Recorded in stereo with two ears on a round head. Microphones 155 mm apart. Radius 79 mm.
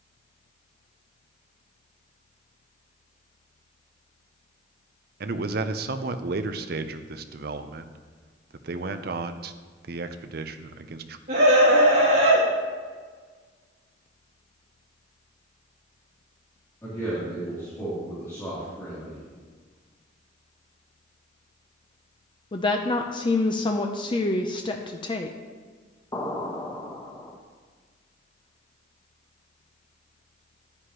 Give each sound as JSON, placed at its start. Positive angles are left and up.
{"t": 5.2, "sound": "a man speaking", "side_deg": -55, "distance_m": 0.6}
{"t": 11.3, "sound": "a scream", "side_deg": -55, "distance_m": 2.5}
{"t": 16.8, "sound": "a man speaking", "side_deg": 15, "distance_m": 3.0}
{"t": 22.5, "sound": "a woman speaking", "side_deg": 25, "distance_m": 0.5}
{"t": 26.1, "sound": "an explosion", "side_deg": 25, "distance_m": 1.2}